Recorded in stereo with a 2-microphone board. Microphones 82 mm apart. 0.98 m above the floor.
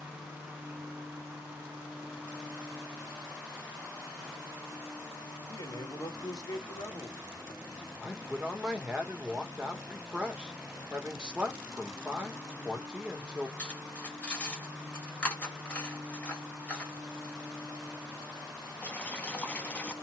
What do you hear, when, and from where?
5.5 s a man speaking: 50° left (ahead or behind), 1.4 m
8.0 s a man speaking: 10° right (ahead or behind), 0.9 m
13.6 s cutlery clinking: 20° left (ahead or behind), 1.1 m
18.8 s boiling: 15° left (ahead or behind), 0.6 m